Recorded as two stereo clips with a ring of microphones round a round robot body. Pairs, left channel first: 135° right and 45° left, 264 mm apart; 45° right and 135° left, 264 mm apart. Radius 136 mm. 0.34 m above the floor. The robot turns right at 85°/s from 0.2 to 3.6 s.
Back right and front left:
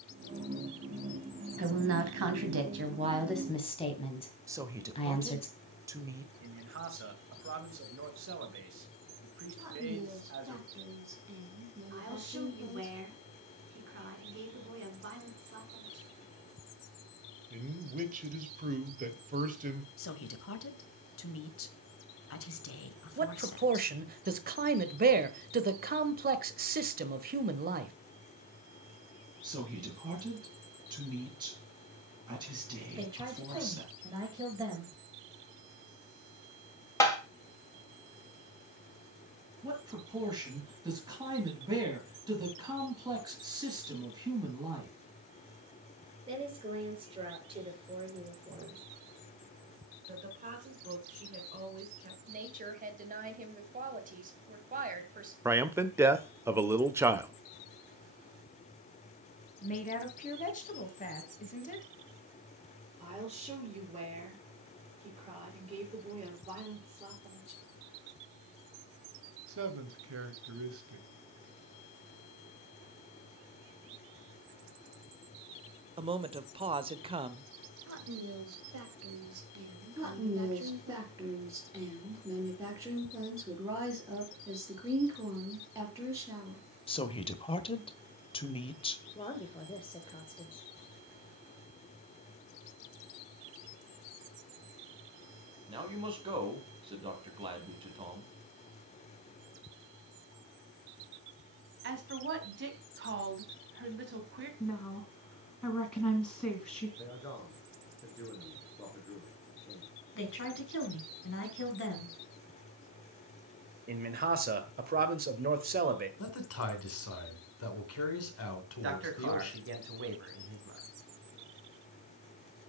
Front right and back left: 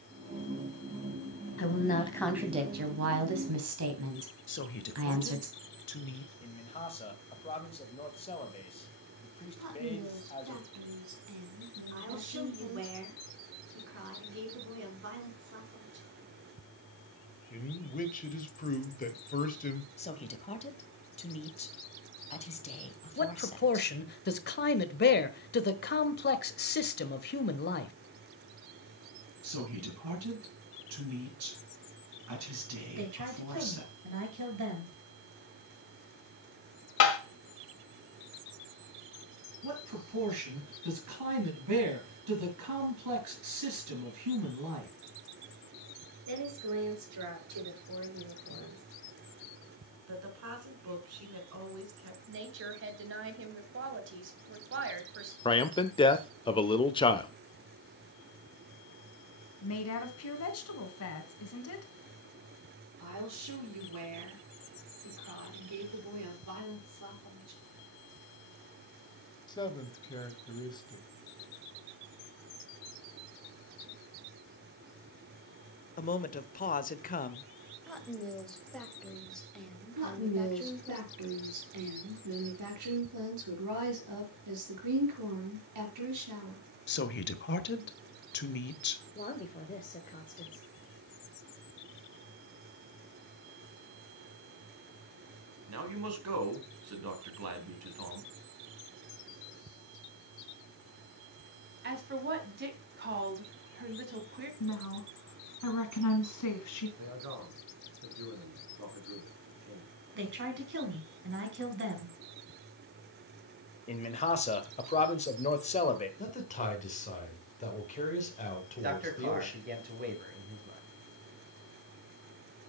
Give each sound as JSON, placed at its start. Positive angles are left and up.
{"t": 1.6, "sound": "a woman speaking", "azimuth_deg": -15, "distance_m": 3.0}
{"t": 4.5, "sound": "a woman speaking", "azimuth_deg": -30, "distance_m": 1.6}
{"t": 6.4, "sound": "a man speaking", "azimuth_deg": 20, "distance_m": 2.5}
{"t": 9.6, "sound": "a woman speaking", "azimuth_deg": 125, "distance_m": 3.5}
{"t": 11.9, "sound": "a woman speaking", "azimuth_deg": 90, "distance_m": 4.5}
{"t": 17.5, "sound": "a man speaking", "azimuth_deg": 0, "distance_m": 2.0}
{"t": 20.0, "sound": "a woman speaking", "azimuth_deg": -105, "distance_m": 1.7}
{"t": 23.2, "sound": "a man speaking", "azimuth_deg": -5, "distance_m": 1.3}
{"t": 29.4, "sound": "a woman speaking", "azimuth_deg": 120, "distance_m": 4.5}
{"t": 33.0, "sound": "a woman speaking", "azimuth_deg": 120, "distance_m": 5.5}
{"t": 37.0, "sound": "tapping", "azimuth_deg": -60, "distance_m": 2.0}
{"t": 39.6, "sound": "a man speaking", "azimuth_deg": 120, "distance_m": 6.0}
{"t": 46.3, "sound": "a woman speaking", "azimuth_deg": 115, "distance_m": 5.0}
{"t": 50.1, "sound": "a woman speaking", "azimuth_deg": 105, "distance_m": 5.0}
{"t": 52.3, "sound": "a woman speaking", "azimuth_deg": 100, "distance_m": 2.5}
{"t": 55.5, "sound": "a man speaking", "azimuth_deg": -20, "distance_m": 1.0}
{"t": 59.6, "sound": "a woman speaking", "azimuth_deg": -75, "distance_m": 2.5}
{"t": 63.0, "sound": "a woman speaking", "azimuth_deg": 115, "distance_m": 5.0}
{"t": 69.5, "sound": "a man speaking", "azimuth_deg": 25, "distance_m": 2.0}
{"t": 76.0, "sound": "a man speaking", "azimuth_deg": -10, "distance_m": 1.0}
{"t": 77.9, "sound": "a woman speaking", "azimuth_deg": 40, "distance_m": 2.5}
{"t": 80.0, "sound": "a woman speaking", "azimuth_deg": 125, "distance_m": 5.5}
{"t": 86.9, "sound": "a woman speaking", "azimuth_deg": -70, "distance_m": 1.4}
{"t": 89.2, "sound": "a woman speaking", "azimuth_deg": -80, "distance_m": 1.7}
{"t": 95.7, "sound": "a man speaking", "azimuth_deg": 115, "distance_m": 3.5}
{"t": 101.8, "sound": "a woman speaking", "azimuth_deg": 90, "distance_m": 3.5}
{"t": 104.6, "sound": "a woman speaking", "azimuth_deg": -55, "distance_m": 3.5}
{"t": 107.0, "sound": "a man speaking", "azimuth_deg": 145, "distance_m": 4.0}
{"t": 110.2, "sound": "a woman speaking", "azimuth_deg": 180, "distance_m": 4.0}
{"t": 113.9, "sound": "a man speaking", "azimuth_deg": 10, "distance_m": 1.8}
{"t": 116.2, "sound": "a man speaking", "azimuth_deg": -105, "distance_m": 3.0}
{"t": 118.8, "sound": "a man speaking", "azimuth_deg": 80, "distance_m": 3.0}